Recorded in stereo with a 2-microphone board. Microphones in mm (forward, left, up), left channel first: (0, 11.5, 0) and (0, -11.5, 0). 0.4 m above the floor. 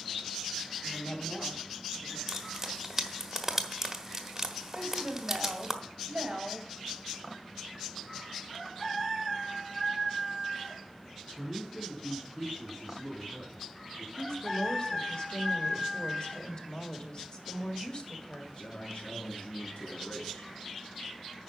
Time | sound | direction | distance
0.8 | a woman speaking | 55° left (ahead or behind) | 1.8 m
2.3 | frying | 15° right (ahead or behind) | 1.2 m
4.7 | a woman speaking | 30° right (ahead or behind) | 3 m
11.4 | a man speaking | 10° right (ahead or behind) | 3.5 m
14.2 | a woman speaking | 40° left (ahead or behind) | 1.8 m
18.5 | a man speaking | 75° left (ahead or behind) | 4.5 m